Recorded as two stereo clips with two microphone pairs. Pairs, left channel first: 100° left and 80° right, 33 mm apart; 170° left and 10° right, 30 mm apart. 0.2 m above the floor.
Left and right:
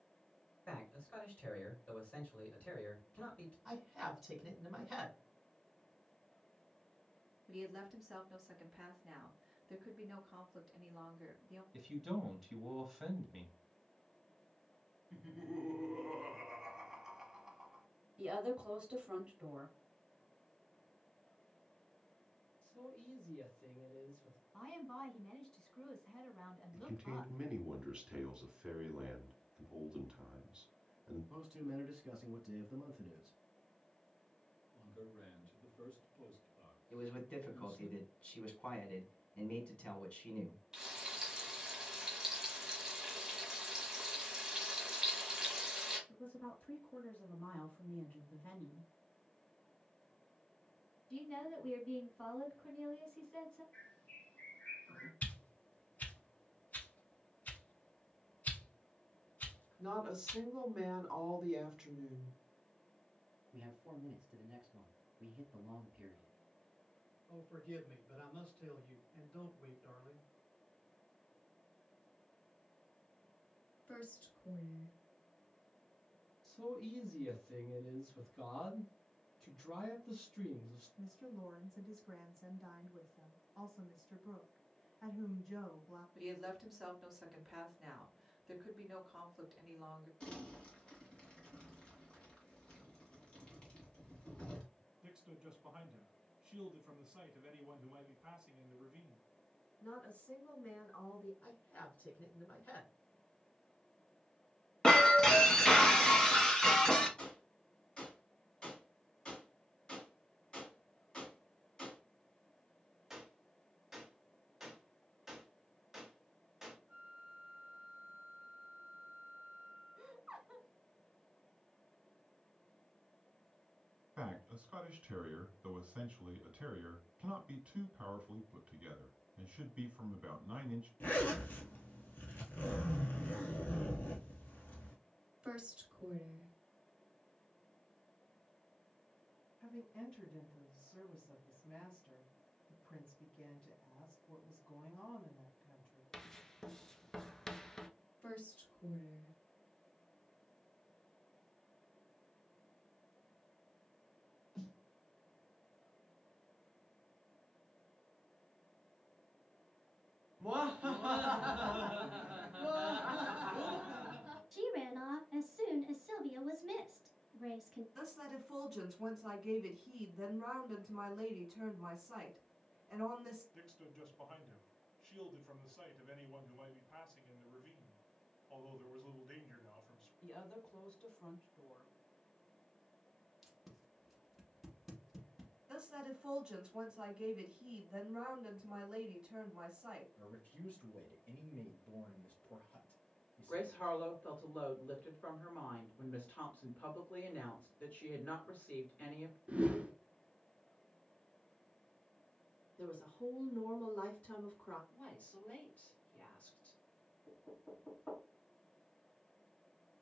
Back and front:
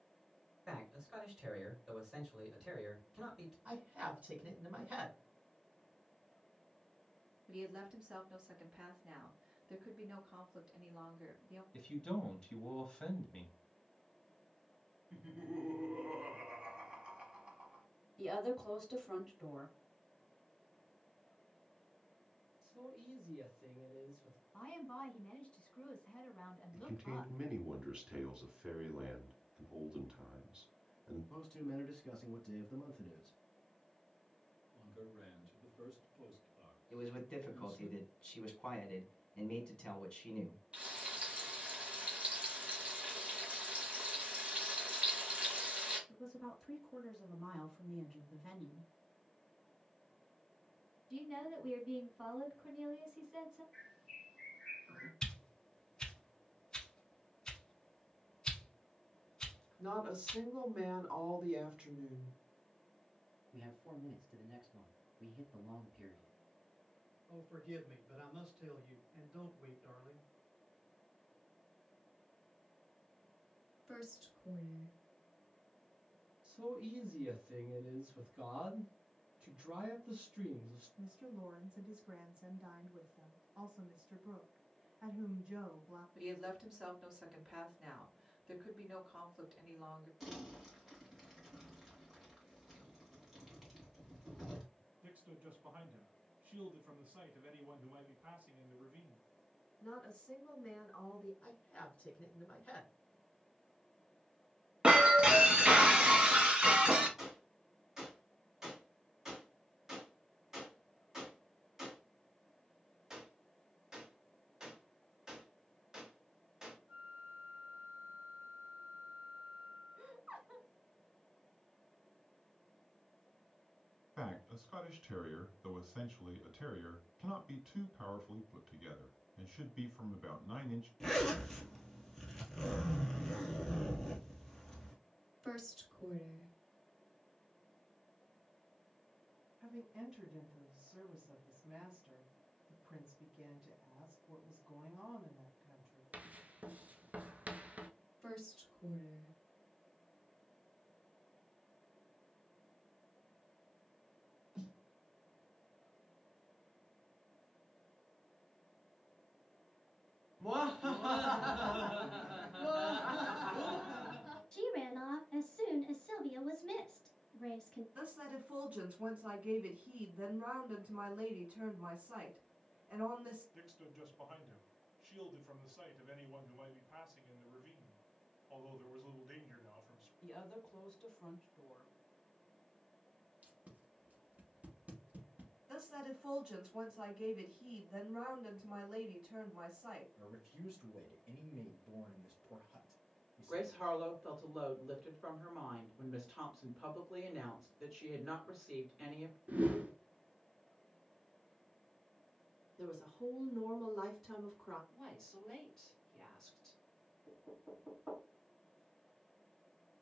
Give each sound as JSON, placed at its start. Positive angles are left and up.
{"t": 0.7, "sound": "a man speaking", "azimuth_deg": 70, "distance_m": 2.5}
{"t": 3.6, "sound": "a man speaking", "azimuth_deg": 15, "distance_m": 2.0}
{"t": 7.5, "sound": "a woman speaking", "azimuth_deg": 5, "distance_m": 1.0}
{"t": 11.7, "sound": "a man speaking", "azimuth_deg": -170, "distance_m": 1.0}
{"t": 15.1, "sound": "laughter", "azimuth_deg": -10, "distance_m": 1.2}
{"t": 18.2, "sound": "a woman speaking", "azimuth_deg": -90, "distance_m": 1.3}
{"t": 22.6, "sound": "a man speaking", "azimuth_deg": 80, "distance_m": 1.7}
{"t": 24.5, "sound": "a woman speaking", "azimuth_deg": 160, "distance_m": 1.3}
{"t": 26.7, "sound": "a man speaking", "azimuth_deg": -45, "distance_m": 1.2}
{"t": 31.3, "sound": "a man speaking", "azimuth_deg": -150, "distance_m": 1.1}
{"t": 34.7, "sound": "a man speaking", "azimuth_deg": 70, "distance_m": 1.8}
{"t": 36.9, "sound": "a man speaking", "azimuth_deg": 120, "distance_m": 1.4}
{"t": 40.7, "sound": "frying", "azimuth_deg": -15, "distance_m": 1.8}
{"t": 46.1, "sound": "a woman speaking", "azimuth_deg": 80, "distance_m": 2.5}
{"t": 51.1, "sound": "a woman speaking", "azimuth_deg": 55, "distance_m": 1.8}
{"t": 53.7, "sound": "a bird", "azimuth_deg": 75, "distance_m": 1.7}
{"t": 55.2, "sound": "a whoosh", "azimuth_deg": 110, "distance_m": 0.7}
{"t": 59.8, "sound": "a woman speaking", "azimuth_deg": -25, "distance_m": 1.2}
{"t": 63.5, "sound": "a man speaking", "azimuth_deg": -50, "distance_m": 1.1}
{"t": 67.3, "sound": "a man speaking", "azimuth_deg": 60, "distance_m": 2.5}
{"t": 73.9, "sound": "a woman speaking", "azimuth_deg": 75, "distance_m": 2.5}
{"t": 76.4, "sound": "a man speaking", "azimuth_deg": 25, "distance_m": 1.4}
{"t": 81.0, "sound": "a woman speaking", "azimuth_deg": 20, "distance_m": 1.5}
{"t": 86.2, "sound": "a woman speaking", "azimuth_deg": -10, "distance_m": 1.4}
{"t": 90.2, "sound": "crumpling", "azimuth_deg": 70, "distance_m": 2.0}
{"t": 95.0, "sound": "a man speaking", "azimuth_deg": -20, "distance_m": 1.6}
{"t": 99.8, "sound": "a woman speaking", "azimuth_deg": 110, "distance_m": 2.0}
{"t": 101.4, "sound": "a man speaking", "azimuth_deg": 130, "distance_m": 1.9}
{"t": 104.8, "sound": "breaking glass", "azimuth_deg": 35, "distance_m": 1.0}
{"t": 107.2, "sound": "a gunshot", "azimuth_deg": 55, "distance_m": 2.0}
{"t": 113.1, "sound": "a gunshot", "azimuth_deg": -20, "distance_m": 1.1}
{"t": 116.9, "sound": "a flute", "azimuth_deg": -45, "distance_m": 0.7}
{"t": 120.0, "sound": "laughter", "azimuth_deg": -20, "distance_m": 1.7}
{"t": 124.2, "sound": "a man speaking", "azimuth_deg": -75, "distance_m": 1.4}
{"t": 131.0, "sound": "a zipper", "azimuth_deg": 90, "distance_m": 1.1}
{"t": 135.4, "sound": "a woman speaking", "azimuth_deg": -85, "distance_m": 1.3}
{"t": 139.6, "sound": "a woman speaking", "azimuth_deg": 60, "distance_m": 1.3}
{"t": 146.1, "sound": "writing", "azimuth_deg": 20, "distance_m": 0.5}
{"t": 148.2, "sound": "a woman speaking", "azimuth_deg": 90, "distance_m": 2.0}
{"t": 154.6, "sound": "a snare drum", "azimuth_deg": 30, "distance_m": 0.8}
{"t": 160.4, "sound": "laughter", "azimuth_deg": -85, "distance_m": 1.0}
{"t": 164.5, "sound": "a woman speaking", "azimuth_deg": -165, "distance_m": 1.3}
{"t": 167.9, "sound": "a woman speaking", "azimuth_deg": 10, "distance_m": 1.7}
{"t": 173.5, "sound": "a man speaking", "azimuth_deg": 60, "distance_m": 1.0}
{"t": 180.2, "sound": "a woman speaking", "azimuth_deg": 110, "distance_m": 1.1}
{"t": 183.4, "sound": "tape being pulled", "azimuth_deg": 5, "distance_m": 1.0}
{"t": 185.7, "sound": "a woman speaking", "azimuth_deg": -40, "distance_m": 1.5}
{"t": 190.2, "sound": "a man speaking", "azimuth_deg": 80, "distance_m": 2.5}
{"t": 193.5, "sound": "a woman speaking", "azimuth_deg": 75, "distance_m": 2.0}
{"t": 199.5, "sound": "a whoosh", "azimuth_deg": -35, "distance_m": 0.7}
{"t": 202.8, "sound": "a woman speaking", "azimuth_deg": 80, "distance_m": 2.5}
{"t": 204.9, "sound": "a woman speaking", "azimuth_deg": 95, "distance_m": 1.9}
{"t": 207.3, "sound": "knocking", "azimuth_deg": 30, "distance_m": 2.0}